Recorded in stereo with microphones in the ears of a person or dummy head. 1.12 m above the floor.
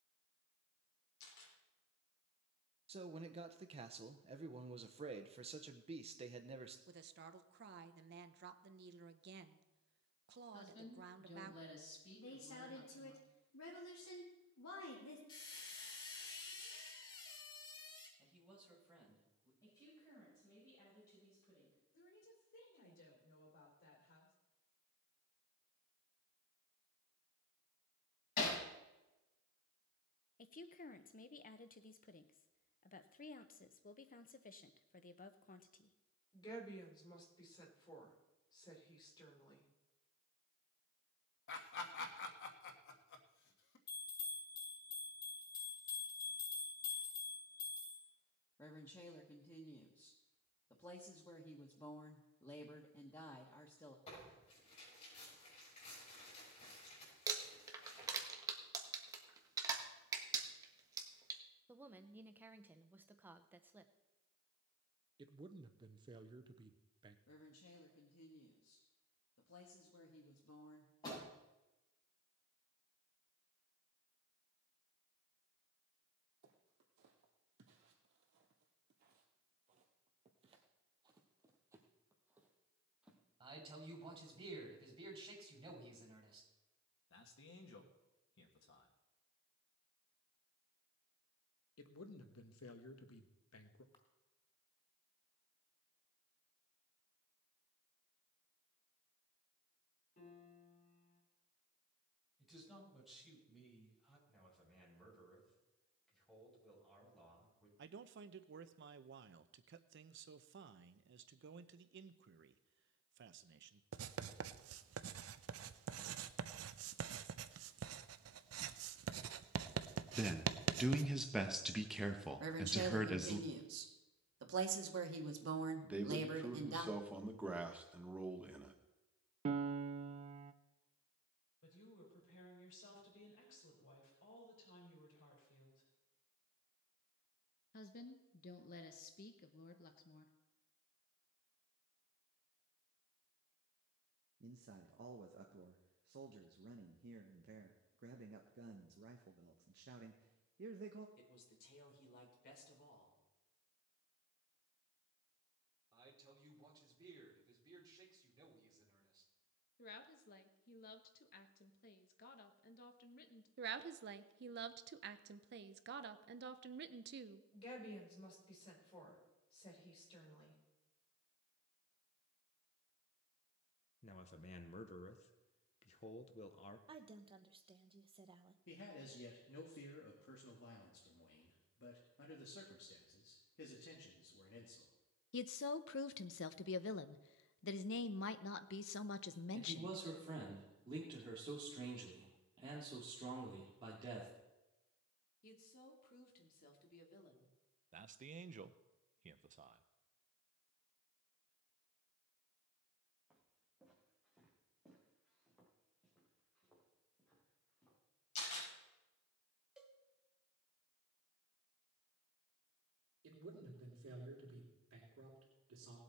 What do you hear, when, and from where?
1.2 s a camera shutter: 60° left (ahead or behind), 3.5 m
2.9 s a man speaking: 30° right (ahead or behind), 0.9 m
6.9 s a woman speaking: 55° right (ahead or behind), 0.9 m
10.5 s a woman speaking: 30° left (ahead or behind), 8 m
12.2 s a woman speaking: 80° left, 2 m
15.3 s a squeak: 25° left (ahead or behind), 2.5 m
18.2 s a man speaking: 10° right (ahead or behind), 7.5 m
19.6 s a woman speaking: 15° left (ahead or behind), 8.5 m
21.9 s a woman speaking: 65° left (ahead or behind), 3 m
28.4 s hammering: 50° left (ahead or behind), 4.5 m
30.4 s a woman speaking: 40° left (ahead or behind), 0.8 m
36.3 s a woman speaking: 20° left (ahead or behind), 3 m
41.5 s laughter: 65° left (ahead or behind), 1.4 m
43.9 s a bell: 20° left (ahead or behind), 7 m
48.6 s a woman speaking: 20° left (ahead or behind), 1.2 m
54.1 s tearing paper: 35° left (ahead or behind), 7 m
57.3 s crumpling: 20° right (ahead or behind), 1.7 m
61.7 s a woman speaking: 10° right (ahead or behind), 0.8 m
65.2 s a man speaking: 20° right (ahead or behind), 0.8 m
67.3 s a woman speaking: 80° left, 1.7 m
71.0 s a door slam: 20° left (ahead or behind), 8 m
76.4 s footsteps: 60° right (ahead or behind), 3 m; by 83.2 s 5° right (ahead or behind), 3 m
83.4 s a man speaking: 30° right (ahead or behind), 6 m
87.1 s a man speaking: 70° left (ahead or behind), 1.4 m
91.8 s a man speaking: 75° left (ahead or behind), 1.3 m
93.9 s a camera shutter: 25° left (ahead or behind), 1.6 m
100.2 s a piano: 40° left (ahead or behind), 6 m
102.4 s a man speaking: 5° right (ahead or behind), 5.5 m
104.3 s a man speaking: centre (ahead or behind), 7.5 m
107.8 s a man speaking: 60° right (ahead or behind), 0.7 m
113.9 s writing: 75° right (ahead or behind), 0.7 m
120.2 s a man speaking: 5° right (ahead or behind), 0.8 m
122.4 s a woman speaking: 80° right, 1.7 m
125.8 s a man speaking: 10° right (ahead or behind), 1.2 m
129.4 s a piano: 40° right (ahead or behind), 0.6 m
131.6 s a woman speaking: 65° left (ahead or behind), 4.5 m
137.7 s a woman speaking: 45° left (ahead or behind), 0.9 m
144.4 s a man speaking: 55° right (ahead or behind), 1.0 m
151.2 s a man speaking: 50° left (ahead or behind), 4.5 m
155.9 s a man speaking: 25° right (ahead or behind), 4 m
159.8 s a woman speaking: 50° left (ahead or behind), 1.3 m
163.6 s a woman speaking: 55° right (ahead or behind), 0.8 m
167.5 s a woman speaking: 25° left (ahead or behind), 4.5 m
174.0 s a man speaking: 35° left (ahead or behind), 0.8 m
176.9 s a woman speaking: 25° right (ahead or behind), 0.9 m
178.7 s a man speaking: 60° left (ahead or behind), 2.0 m
185.3 s a woman speaking: 60° left (ahead or behind), 0.7 m
189.5 s a man speaking: 30° right (ahead or behind), 2 m
195.4 s a woman speaking: 45° left (ahead or behind), 2.5 m
197.9 s a man speaking: 40° right (ahead or behind), 0.6 m
203.3 s footsteps: 5° right (ahead or behind), 3.5 m; by 208.0 s 10° left (ahead or behind), 5.5 m
208.3 s a camera shutter: 30° left (ahead or behind), 5 m
209.8 s a cowbell: 5° right (ahead or behind), 2 m
213.2 s a man speaking: 75° right (ahead or behind), 3 m